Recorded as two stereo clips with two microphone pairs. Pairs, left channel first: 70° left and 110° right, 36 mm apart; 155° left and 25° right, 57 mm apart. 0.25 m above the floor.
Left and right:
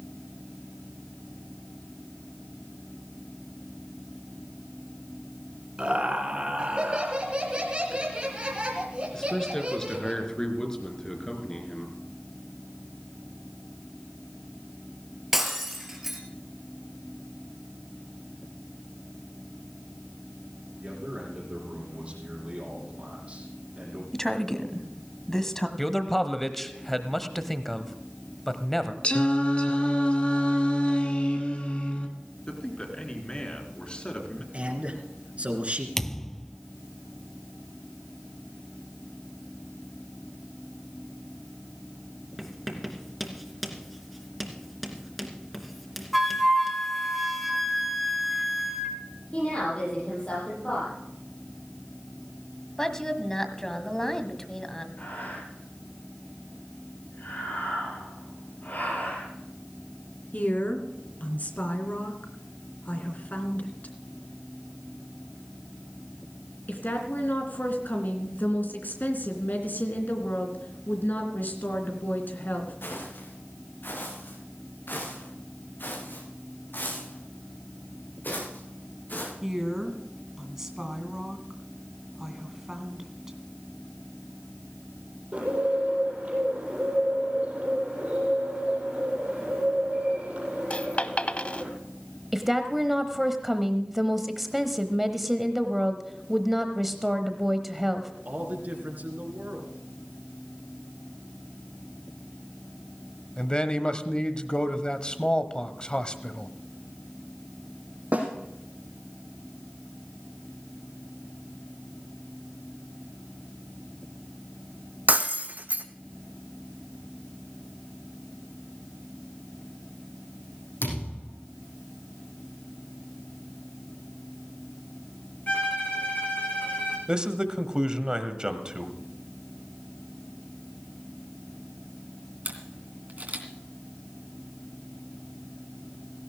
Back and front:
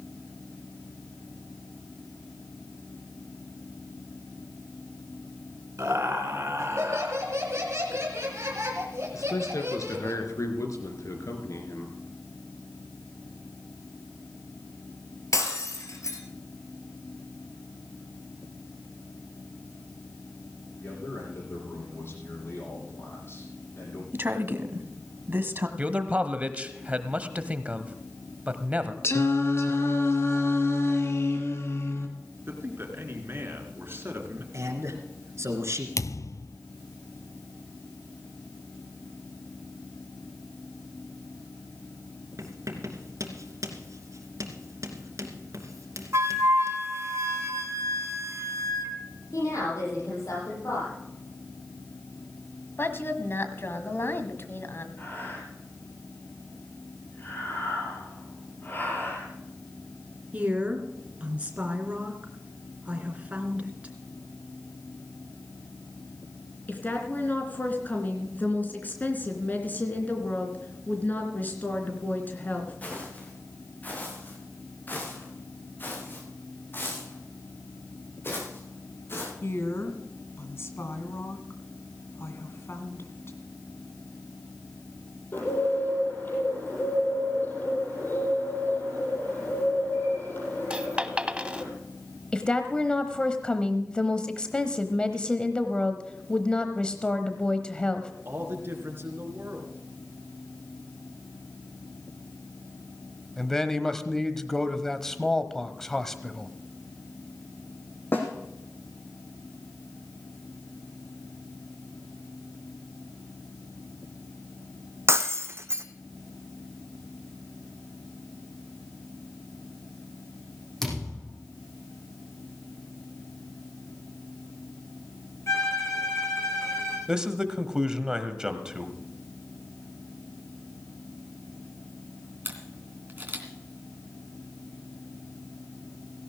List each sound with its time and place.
5.8 s laughter: 50° right, 2.5 m
9.1 s a man speaking: 145° left, 3.5 m
15.3 s breaking glass: 170° left, 3 m
20.8 s a man speaking: 165° right, 8.5 m
24.1 s a woman speaking: straight ahead, 1.6 m
25.8 s a man speaking: 5° right, 1.0 m
29.0 s singing: 125° left, 2 m
32.5 s a man speaking: 10° left, 3.5 m
34.5 s a man speaking: 55° right, 3 m
36.0 s a thud: 155° left, 0.7 m
42.4 s writing: 20° right, 2.5 m
46.1 s a flute: 20° right, 2 m
49.3 s a woman speaking: 130° left, 8.5 m
52.8 s a woman speaking: 145° left, 1.7 m
55.0 s breathing: 105° left, 6 m
60.3 s a woman speaking: 35° left, 3 m
66.7 s a woman speaking: 100° left, 3.5 m
72.8 s footsteps: 90° left, 6 m; by 79.3 s 105° left, 10 m
79.4 s a woman speaking: 175° left, 2.5 m
85.3 s a bird: 160° right, 8 m
90.7 s a dropped coin: 35° left, 0.7 m
92.3 s a woman speaking: straight behind, 1.0 m
98.2 s a man speaking: 70° right, 3 m
103.4 s a man speaking: 85° left, 1.0 m
108.1 s a snare drum: 155° right, 4 m
115.1 s breaking glass: 65° right, 1.1 m
120.8 s a thud: 70° left, 6.5 m
125.5 s a violin: 115° left, 3.5 m
127.1 s a man speaking: 90° right, 1.3 m
132.4 s a camera shutter: 75° right, 2.5 m